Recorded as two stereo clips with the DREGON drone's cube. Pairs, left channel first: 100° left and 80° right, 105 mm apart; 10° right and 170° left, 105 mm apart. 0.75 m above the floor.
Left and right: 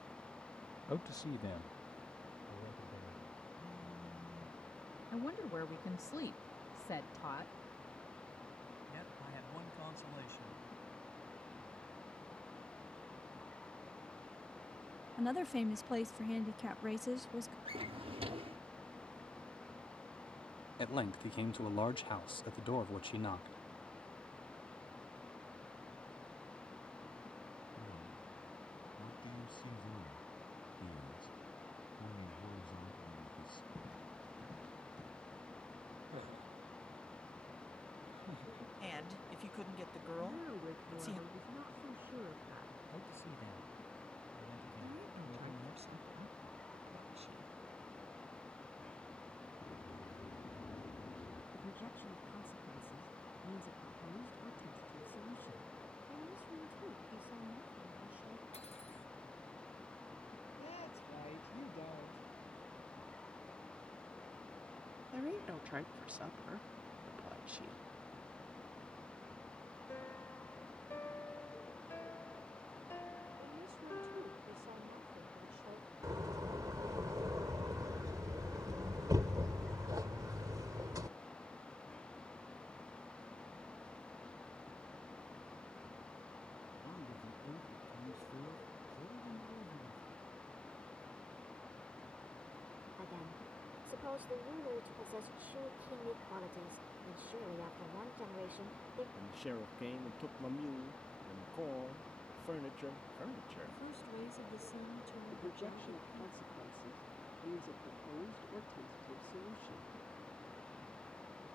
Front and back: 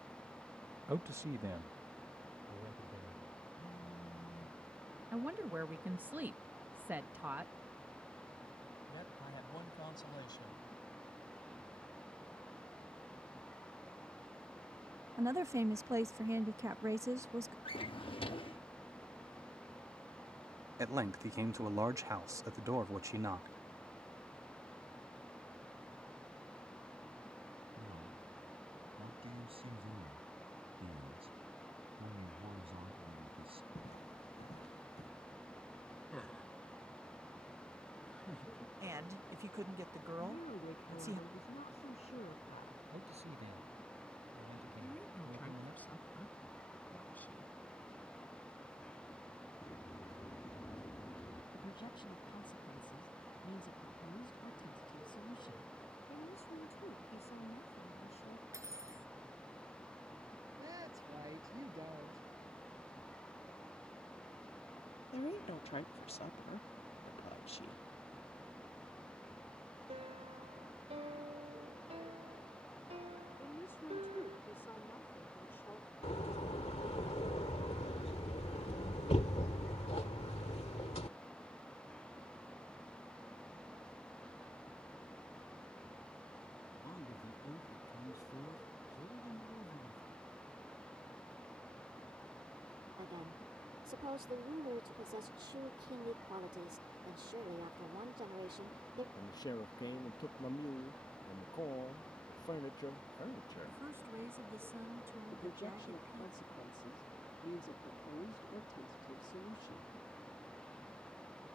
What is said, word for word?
Out to sea, then. I wonder where we can sleep, said Tot. Yep, I have one consolation. Another famous place for handicap races was... At length he came to a large house, at the door of which he knocked. Hello. What do you see there? He asked, pointing horizontally with his stick. And if you couldn't get the girl, no, Rick, however, how... was not so sure of that. Hope to see them. No time for supper. The projection of consequences means a proposed or tentative solution. In this room too, he saw nothing actually. That's right, you don't. There ain't no tripe for supper, replied she. In this room too, he saw nothing actually. Again, suppose the ruler to possess true kingly qualities, and surely after one generation it... And the sheriff came and took my mule, and the corn, the furniture, furniture. The first rays of the sun turned the projection of consequences means a proposed or tentative solution.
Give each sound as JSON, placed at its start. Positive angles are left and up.
{"t": 0.9, "sound": "a man speaking", "azimuth_deg": 150}
{"t": 3.6, "sound": "a phone buzzing", "azimuth_deg": 20}
{"t": 5.1, "sound": "a woman speaking", "azimuth_deg": 110}
{"t": 8.9, "sound": "a man speaking", "azimuth_deg": 35}
{"t": 15.2, "sound": "a woman speaking", "azimuth_deg": -165}
{"t": 17.6, "sound": "a drawer", "azimuth_deg": -50}
{"t": 20.8, "sound": "a man speaking", "azimuth_deg": 115}
{"t": 27.8, "sound": "a man speaking", "azimuth_deg": 140}
{"t": 33.8, "sound": "footsteps", "azimuth_deg": 0}
{"t": 36.1, "sound": "laughter", "azimuth_deg": -95}
{"t": 38.8, "sound": "a man speaking", "azimuth_deg": -170}
{"t": 40.2, "sound": "a woman speaking", "azimuth_deg": -10}
{"t": 42.9, "sound": "a man speaking", "azimuth_deg": 165}
{"t": 44.8, "sound": "a woman speaking", "azimuth_deg": -85}
{"t": 49.6, "sound": "a sliding door", "azimuth_deg": 45}
{"t": 51.5, "sound": "a man speaking", "azimuth_deg": 30}
{"t": 56.1, "sound": "a woman speaking", "azimuth_deg": 0}
{"t": 58.5, "sound": "cutlery clinking", "azimuth_deg": 110}
{"t": 60.6, "sound": "a woman speaking", "azimuth_deg": 110}
{"t": 65.1, "sound": "a woman speaking", "azimuth_deg": 0}
{"t": 69.9, "sound": "a piano", "azimuth_deg": 165}
{"t": 73.4, "sound": "a woman speaking", "azimuth_deg": -80}
{"t": 76.0, "sound": "a door slam", "azimuth_deg": -25}
{"t": 86.7, "sound": "a man speaking", "azimuth_deg": 45}
{"t": 93.0, "sound": "a woman speaking", "azimuth_deg": -150}
{"t": 99.2, "sound": "a man speaking", "azimuth_deg": 10}
{"t": 103.7, "sound": "a woman speaking", "azimuth_deg": 100}
{"t": 105.3, "sound": "a man speaking", "azimuth_deg": 30}